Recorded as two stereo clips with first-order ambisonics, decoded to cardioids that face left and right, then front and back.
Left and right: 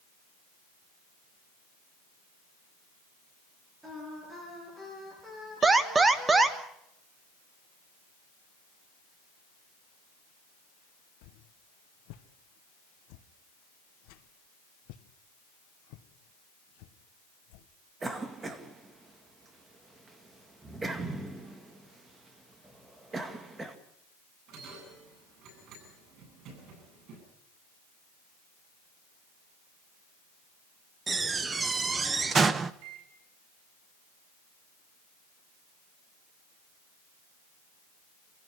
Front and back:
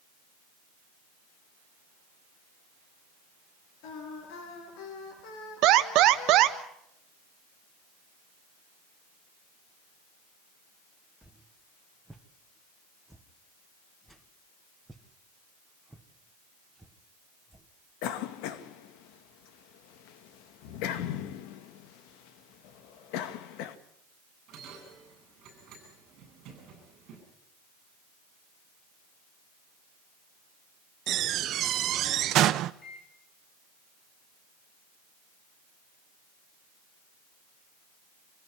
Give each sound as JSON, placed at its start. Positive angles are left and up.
{"t": 3.8, "sound": "singing", "azimuth_deg": -5, "distance_m": 6.5}
{"t": 5.6, "sound": "an alarm", "azimuth_deg": -165, "distance_m": 1.2}
{"t": 11.2, "sound": "a whoosh", "azimuth_deg": 95, "distance_m": 1.4}
{"t": 18.0, "sound": "a cough", "azimuth_deg": -15, "distance_m": 2.0}
{"t": 24.5, "sound": "a bell", "azimuth_deg": -135, "distance_m": 10.0}
{"t": 31.1, "sound": "a door slam", "azimuth_deg": -160, "distance_m": 0.7}
{"t": 32.8, "sound": "a microwave", "azimuth_deg": -75, "distance_m": 4.5}